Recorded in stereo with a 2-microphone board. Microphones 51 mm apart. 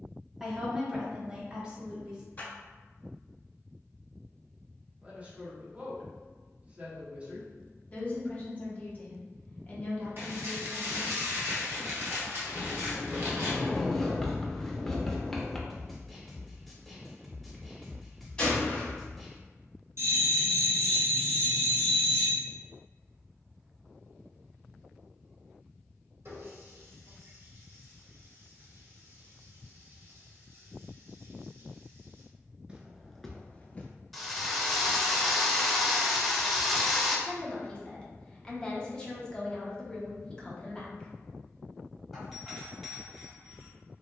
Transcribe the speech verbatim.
I held my breath and lay absolutely s "Let us go to the boat," said the Wizard. Those impressions are dear to him, and no doubt he feels something. "Send him up," he said, and then as Fisher was going out of the room, he called him back.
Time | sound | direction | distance
0.4 | a woman speaking | 10° right (ahead or behind) | 0.8 m
2.4 | a clap | 40° left (ahead or behind) | 1.3 m
5.0 | a woman speaking | 25° right (ahead or behind) | 1.0 m
7.9 | a woman speaking | 30° left (ahead or behind) | 0.9 m
10.2 | dishes clattering | 50° right (ahead or behind) | 0.9 m
12.6 | a sliding door | 5° left (ahead or behind) | 0.5 m
15.7 | a snare drum | centre (ahead or behind) | 0.7 m
18.4 | a gunshot | 20° left (ahead or behind) | 1.5 m
20.0 | a bell | 65° right (ahead or behind) | 0.9 m
26.2 | a running tap | 65° right (ahead or behind) | 1.4 m
32.7 | footsteps | 20° right (ahead or behind) | 0.5 m
34.1 | a drill | 5° left (ahead or behind) | 0.6 m
37.3 | a woman speaking | 15° left (ahead or behind) | 0.7 m
42.1 | a doorbell | 5° right (ahead or behind) | 1.4 m